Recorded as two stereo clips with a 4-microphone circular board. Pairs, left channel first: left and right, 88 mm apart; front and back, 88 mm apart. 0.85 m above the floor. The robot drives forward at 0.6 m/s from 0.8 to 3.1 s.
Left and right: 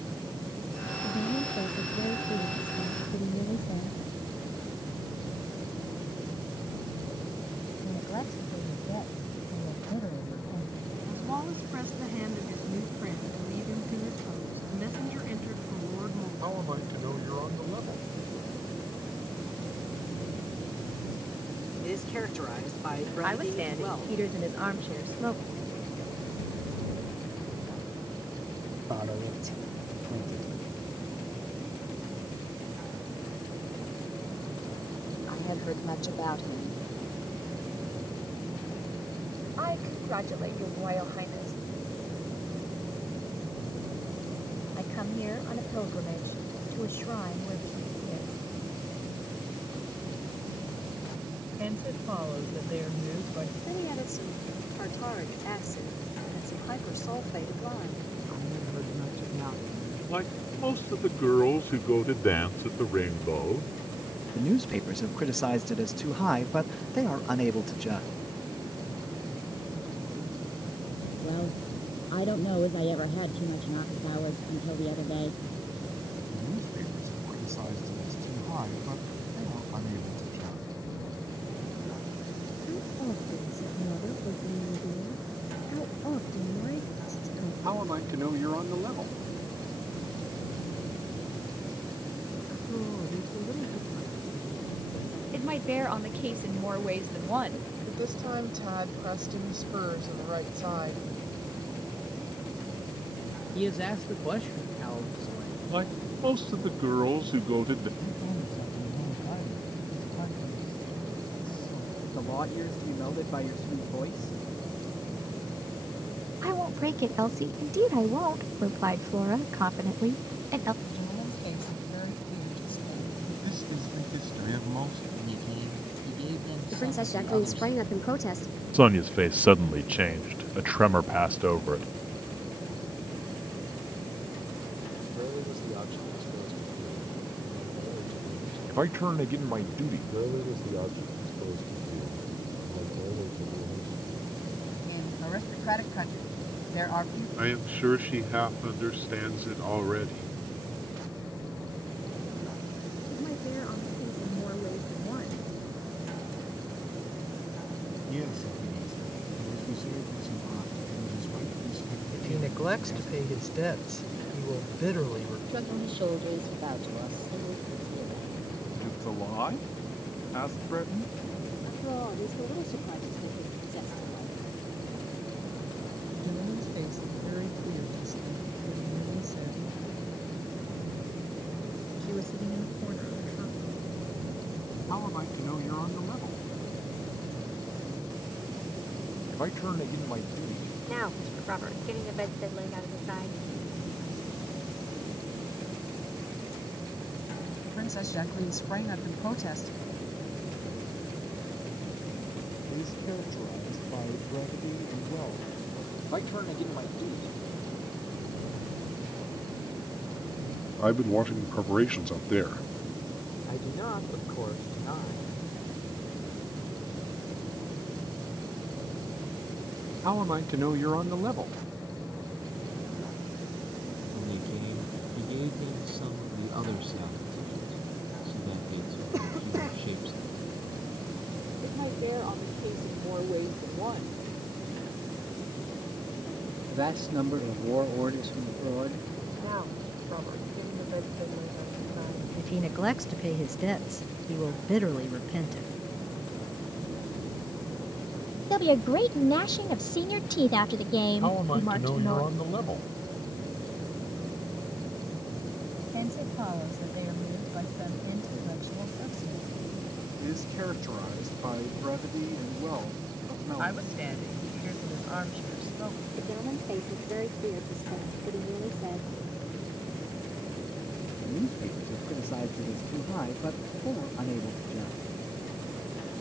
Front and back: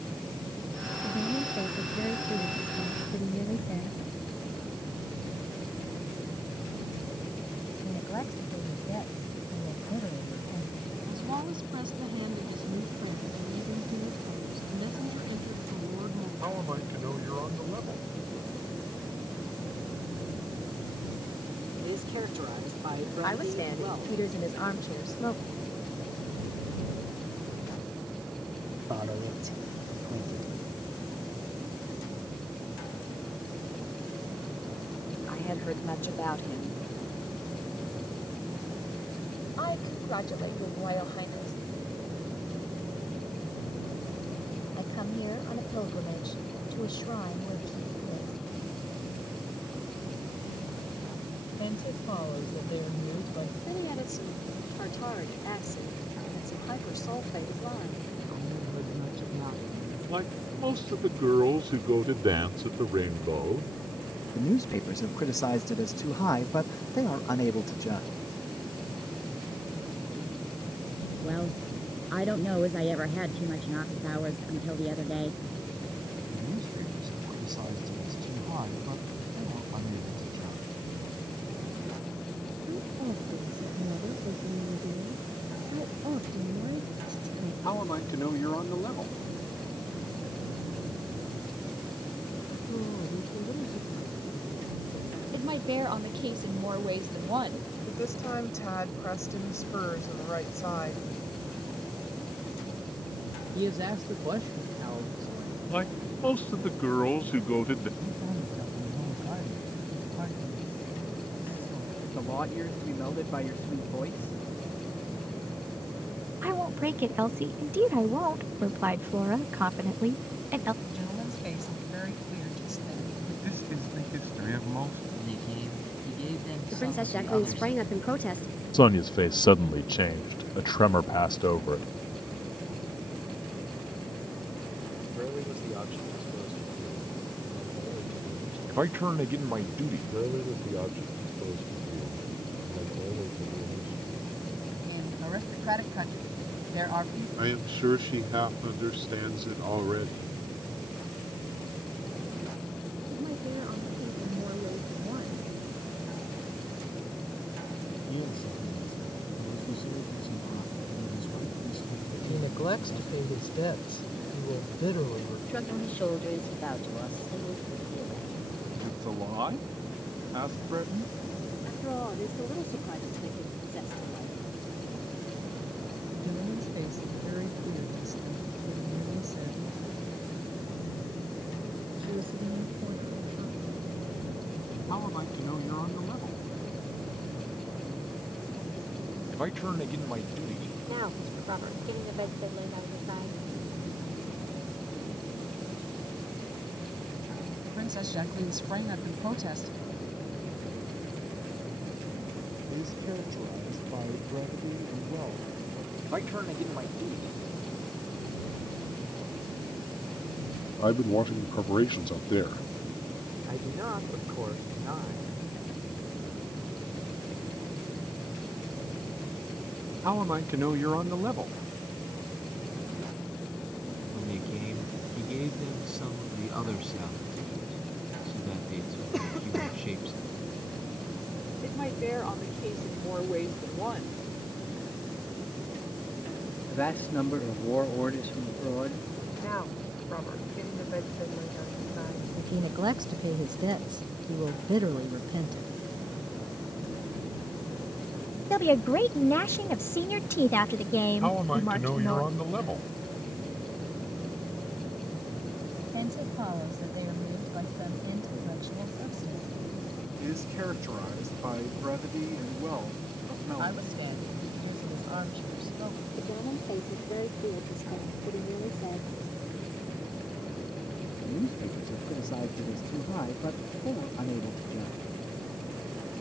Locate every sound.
1.0 s a woman speaking: 65° left; by 4.0 s 70° left
7.7 s a woman speaking: 55° left
11.1 s a woman speaking: 155° right
16.4 s a man speaking: 125° right
21.8 s a man speaking: 175° left
23.2 s a woman speaking: 25° right
28.9 s a man speaking: 135° right
35.3 s a woman speaking: 60° left
39.6 s a woman speaking: 35° right
44.8 s a woman speaking: 30° left
51.6 s a woman speaking: 20° right
53.7 s a woman speaking: 40° left
58.3 s a woman speaking: 160° right
60.1 s a man speaking: 155° left
64.3 s a man speaking: 10° left
71.2 s a woman speaking: 90° left
76.3 s a man speaking: 145° right
82.7 s a woman speaking: 145° left
87.6 s a man speaking: 45° right
92.5 s a woman speaking: 25° left
95.3 s a woman speaking: 160° right
97.9 s a woman speaking: 55° right
103.5 s a man speaking: 170° left
105.7 s a man speaking: 70° right
108.0 s a man speaking: 115° left
112.0 s a man speaking: 60° left
116.4 s a woman speaking: 125° right
120.8 s a woman speaking: 95° left
123.4 s a man speaking: 120° right
125.1 s a man speaking: 80° right
126.7 s a woman speaking: 65° left
128.7 s a man speaking: 15° right
135.2 s a man speaking: 105° right
138.7 s a man speaking: 130° right
140.1 s a man speaking: 115° right
144.9 s a man speaking: 140° left
147.4 s a man speaking: 160° right
153.1 s a woman speaking: 145° left
158.1 s a man speaking: 5° right
162.1 s a woman speaking: 5° left
165.5 s a woman speaking: 70° right
168.8 s a man speaking: 145° left
171.7 s a woman speaking: 65° left
176.1 s a woman speaking: 135° right
182.0 s a woman speaking: 175° left
184.9 s a man speaking: 40° left
189.3 s a man speaking: 85° left
190.9 s a woman speaking: 175° right
197.7 s a woman speaking: 145° left
202.7 s a man speaking: 135° left
206.1 s a man speaking: 115° left
210.8 s a man speaking: 15° left
213.5 s a man speaking: 125° left
220.0 s a man speaking: 125° right
224.1 s a man speaking: 100° right
229.1 s a cough: 90° right
231.6 s a woman speaking: 85° right
236.7 s a man speaking: 70° right
239.4 s a woman speaking: 65° right
242.4 s a woman speaking: 175° right
248.5 s a woman speaking: 55° left
251.2 s a man speaking: 80° left
255.9 s a woman speaking: 140° right
260.2 s a man speaking: 130° right
263.6 s a woman speaking: 165° right
266.2 s a woman speaking: 25° right
271.2 s a man speaking: 30° left